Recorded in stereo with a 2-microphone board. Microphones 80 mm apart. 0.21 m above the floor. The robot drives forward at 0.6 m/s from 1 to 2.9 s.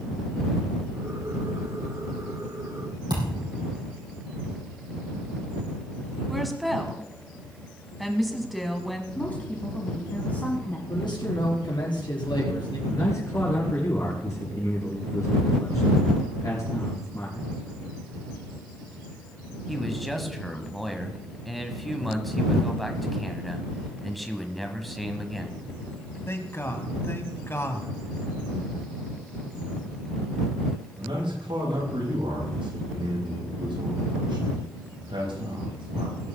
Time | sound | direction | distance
3.1 | a thud | 60° right (ahead or behind) | 4.5 m
6.3 | a woman speaking | centre (ahead or behind) | 1.7 m
9.2 | a woman speaking | 20° left (ahead or behind) | 1.5 m
10.9 | a man speaking | 65° left (ahead or behind) | 5 m
12.9 | a man speaking | 40° left (ahead or behind) | 4.5 m
19.7 | a man speaking | centre (ahead or behind) | 1.4 m
26.3 | a man speaking | 30° left (ahead or behind) | 1.6 m
31.0 | a man speaking | 80° right | 7 m